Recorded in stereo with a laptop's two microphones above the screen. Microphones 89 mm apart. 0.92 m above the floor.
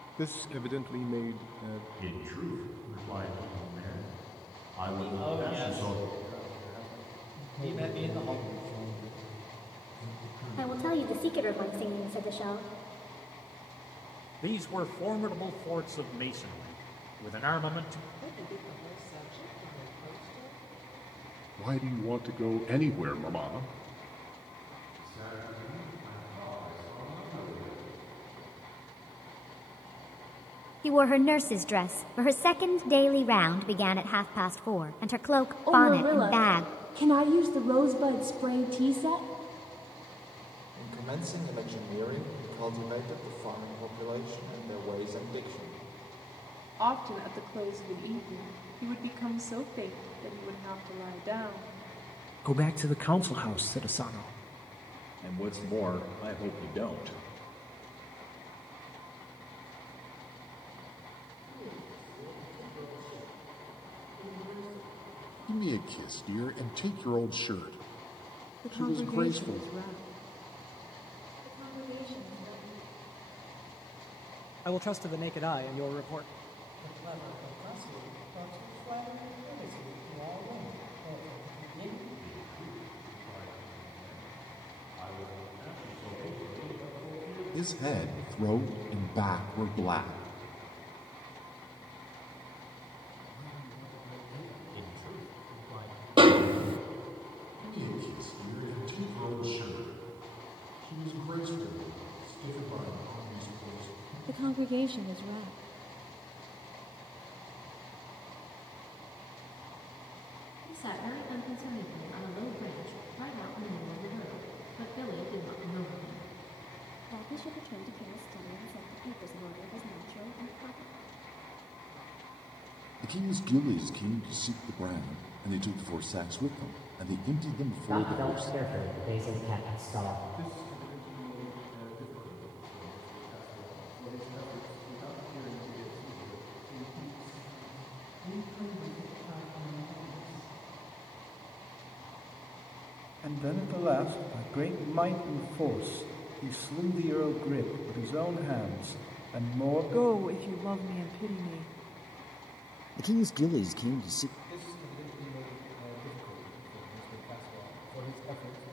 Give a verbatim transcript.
This evidently made... Uh, In truth, replied the young man, I will oh, pass yes. this on. He met me in the hall. I will tell you the secret of my singing, said the shell. These were formidable forts of masonry, with an armament... Why do you want to go anywhere, Mama? He wore her nurse's dress, for her second daily round began at half past four, and her cloak, oh, bonnet, Marilla, and bag. Can I use the rosebud spray tea set? In commencing electioneering, he cultivated the farming population and their ways and diction. Often at the close of an evening, he would become so faint that he would have to lie down. Go back to the council house, said Asano. And what's more, I hope you don't. Give me a kiss, dear, and take your old shirt. The she was graceful. I will trust to the naked eye in your report. His head, throat, and back were black. The congregation is wrapped. He sat very unconcernedly on a low branch right out in the middle of the road, but Billy did not know him. Bobby should return to Paris study and set the papers in order of his natural and proper. The king's gillies came to seek the brand, and they took the four sacks with them, and they emptied them before the horse. Carefully at the base of the captain's stall. And then at the last, by great might and force, he slew the Earl Grip with his own hands, and more... Go, if you love me and pity me. The king's gillies came to seek...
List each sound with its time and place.
0.2 s a man speaking: 35° left (ahead or behind), 0.8 m; by 1.9 s 65° right (ahead or behind), 1.4 m
2.0 s a man speaking: 30° right (ahead or behind), 6 m
5.0 s a man speaking: 10° right (ahead or behind), 4.5 m
7.4 s a man speaking: 85° left, 5.5 m
10.6 s a woman speaking: 60° left (ahead or behind), 2 m
14.4 s a man speaking: 40° left (ahead or behind), 1.1 m
18.1 s a woman speaking: 80° left, 3 m
21.6 s a man speaking: 15° right (ahead or behind), 1.1 m
25.0 s a man speaking: 65° right (ahead or behind), 8 m
30.8 s a woman speaking: 25° left (ahead or behind), 0.6 m
35.7 s a woman speaking: 70° right (ahead or behind), 2 m
40.8 s a man speaking: 80° right, 3.5 m
46.8 s a woman speaking: 40° right (ahead or behind), 1.5 m
52.5 s a man speaking: 20° left (ahead or behind), 0.7 m
55.2 s a man speaking: 45° left (ahead or behind), 1.8 m
61.5 s a man speaking: 80° right, 4.5 m
65.5 s a man speaking: 60° left (ahead or behind), 1.0 m
68.6 s a woman speaking: 40° left (ahead or behind), 2.0 m
71.5 s a woman speaking: 70° right (ahead or behind), 5 m
74.7 s a man speaking: 35° left (ahead or behind), 0.6 m
76.8 s a man speaking: 75° right (ahead or behind), 5.5 m
82.2 s a man speaking: 5° left (ahead or behind), 5.5 m
87.5 s a man speaking: 60° left (ahead or behind), 1.7 m
93.3 s a man speaking: 60° left (ahead or behind), 8 m
94.7 s a man speaking: 60° right (ahead or behind), 3.5 m
96.2 s a snare drum: 75° right (ahead or behind), 0.9 m
97.6 s a man speaking: 85° right, 7.5 m
104.3 s a woman speaking: 70° right (ahead or behind), 1.0 m
110.7 s a woman speaking: 70° left (ahead or behind), 6.5 m
117.1 s a woman speaking: 45° left (ahead or behind), 1.7 m
123.0 s a man speaking: 60° right (ahead or behind), 1.3 m
127.9 s a man speaking: 40° right (ahead or behind), 3 m
130.4 s a man speaking: 25° left (ahead or behind), 5.5 m
136.9 s a woman speaking: 20° right (ahead or behind), 6 m
143.2 s a man speaking: 25° right (ahead or behind), 2 m
149.9 s a woman speaking: 15° right (ahead or behind), 1.2 m
153.0 s a man speaking: 45° left (ahead or behind), 0.5 m
154.5 s a man speaking: 70° left (ahead or behind), 4.5 m